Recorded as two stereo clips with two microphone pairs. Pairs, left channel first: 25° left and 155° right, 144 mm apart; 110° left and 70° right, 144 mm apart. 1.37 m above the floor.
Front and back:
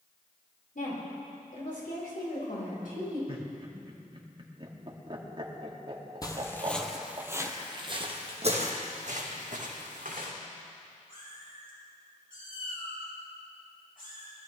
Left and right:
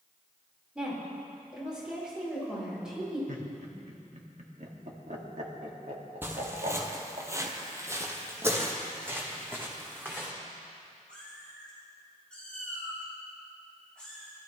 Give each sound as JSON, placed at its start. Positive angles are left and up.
{"t": 0.8, "sound": "a woman speaking", "azimuth_deg": 15, "distance_m": 4.5}
{"t": 3.3, "sound": "laughter", "azimuth_deg": -100, "distance_m": 2.5}
{"t": 6.2, "sound": "footsteps", "azimuth_deg": -10, "distance_m": 1.5}
{"t": 11.1, "sound": "a cat meowing", "azimuth_deg": 25, "distance_m": 5.5}